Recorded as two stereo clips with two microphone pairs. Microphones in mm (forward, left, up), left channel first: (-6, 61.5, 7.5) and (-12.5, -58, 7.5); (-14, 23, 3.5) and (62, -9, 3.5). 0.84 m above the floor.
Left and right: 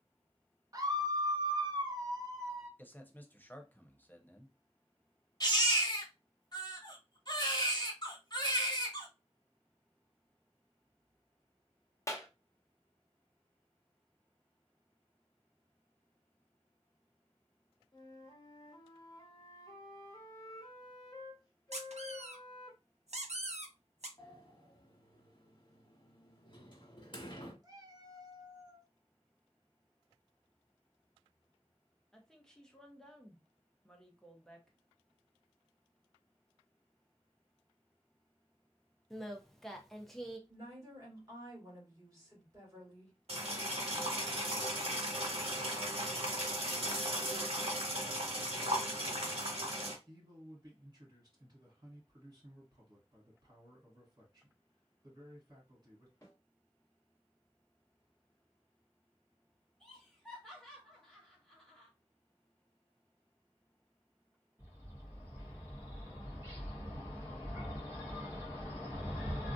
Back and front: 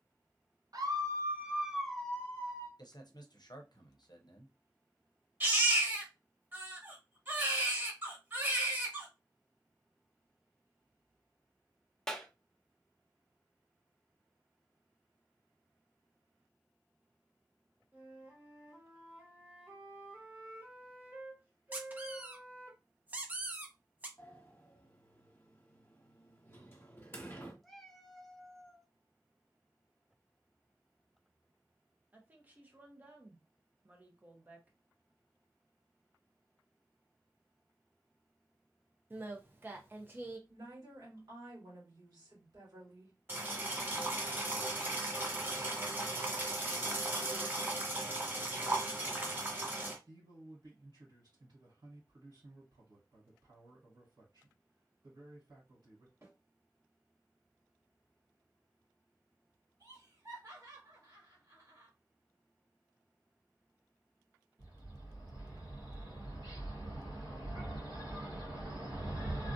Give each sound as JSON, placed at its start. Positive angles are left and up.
{"t": 0.7, "sound": "a scream", "azimuth_deg": -40, "distance_m": 0.7}
{"t": 2.8, "sound": "a man speaking", "azimuth_deg": 160, "distance_m": 0.7}
{"t": 5.4, "sound": "a baby crying", "azimuth_deg": 35, "distance_m": 1.2}
{"t": 12.1, "sound": "a clap", "azimuth_deg": 80, "distance_m": 0.6}
{"t": 17.9, "sound": "a flute", "azimuth_deg": 40, "distance_m": 1.1}
{"t": 21.7, "sound": "a squeak", "azimuth_deg": -90, "distance_m": 0.6}
{"t": 24.2, "sound": "a sliding door", "azimuth_deg": 105, "distance_m": 1.3}
{"t": 27.6, "sound": "a cat meowing", "azimuth_deg": -115, "distance_m": 0.6}
{"t": 32.1, "sound": "a woman speaking", "azimuth_deg": 5, "distance_m": 0.7}
{"t": 39.1, "sound": "singing", "azimuth_deg": 0, "distance_m": 0.6}
{"t": 40.5, "sound": "a woman speaking", "azimuth_deg": -40, "distance_m": 2.5}
{"t": 43.3, "sound": "boiling", "azimuth_deg": -80, "distance_m": 1.1}
{"t": 50.1, "sound": "a man speaking", "azimuth_deg": -45, "distance_m": 2.5}
{"t": 56.2, "sound": "a snare drum", "azimuth_deg": 25, "distance_m": 1.8}
{"t": 59.8, "sound": "laughter", "azimuth_deg": 5, "distance_m": 1.3}
{"t": 64.6, "sound": "a bird", "azimuth_deg": -25, "distance_m": 1.4}